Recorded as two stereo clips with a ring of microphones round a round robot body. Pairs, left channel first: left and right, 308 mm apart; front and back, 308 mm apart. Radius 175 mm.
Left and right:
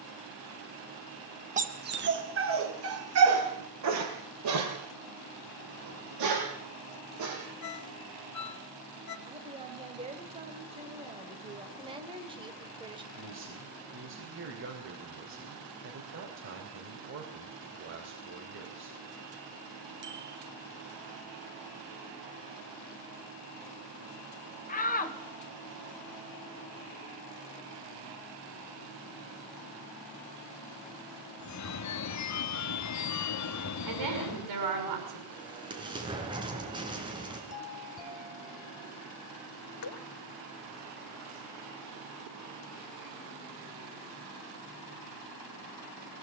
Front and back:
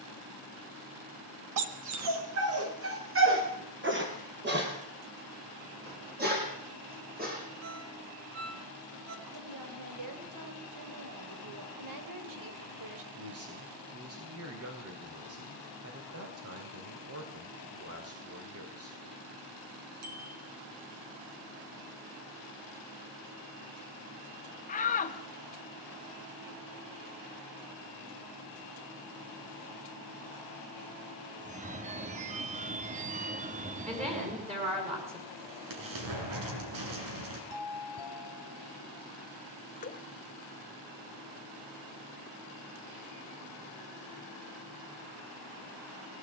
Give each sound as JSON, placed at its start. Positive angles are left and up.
{"t": 1.6, "sound": "a dog barking", "azimuth_deg": -155, "distance_m": 1.8}
{"t": 7.6, "sound": "a ringtone", "azimuth_deg": 125, "distance_m": 2.0}
{"t": 9.3, "sound": "a woman speaking", "azimuth_deg": -160, "distance_m": 3.5}
{"t": 11.8, "sound": "a woman speaking", "azimuth_deg": -165, "distance_m": 3.5}
{"t": 13.1, "sound": "a man speaking", "azimuth_deg": -140, "distance_m": 3.5}
{"t": 20.0, "sound": "a bicycle bell", "azimuth_deg": -145, "distance_m": 5.0}
{"t": 24.7, "sound": "a shout", "azimuth_deg": 45, "distance_m": 1.4}
{"t": 31.4, "sound": "a phone ringing", "azimuth_deg": 115, "distance_m": 0.7}
{"t": 33.9, "sound": "a woman speaking", "azimuth_deg": -110, "distance_m": 7.0}
{"t": 35.3, "sound": "an explosion", "azimuth_deg": -165, "distance_m": 5.5}
{"t": 37.5, "sound": "a doorbell", "azimuth_deg": 130, "distance_m": 4.5}
{"t": 39.8, "sound": "dripping", "azimuth_deg": 70, "distance_m": 1.0}